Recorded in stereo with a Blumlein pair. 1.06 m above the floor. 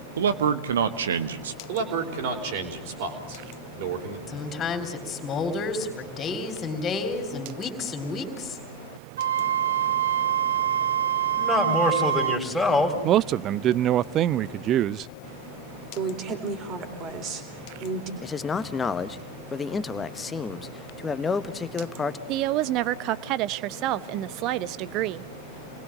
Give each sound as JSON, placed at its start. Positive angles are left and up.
{"t": 0.2, "sound": "a man speaking", "azimuth_deg": -65, "distance_m": 1.1}
{"t": 1.7, "sound": "a man speaking", "azimuth_deg": -50, "distance_m": 4.5}
{"t": 4.3, "sound": "a woman speaking", "azimuth_deg": 25, "distance_m": 4.0}
{"t": 9.2, "sound": "a flute", "azimuth_deg": -65, "distance_m": 0.7}
{"t": 11.4, "sound": "a man speaking", "azimuth_deg": 5, "distance_m": 4.0}
{"t": 13.0, "sound": "a man speaking", "azimuth_deg": -30, "distance_m": 0.5}
{"t": 15.9, "sound": "a woman speaking", "azimuth_deg": -30, "distance_m": 4.0}
{"t": 18.2, "sound": "a man speaking", "azimuth_deg": 15, "distance_m": 1.2}
{"t": 22.3, "sound": "a woman speaking", "azimuth_deg": -40, "distance_m": 0.7}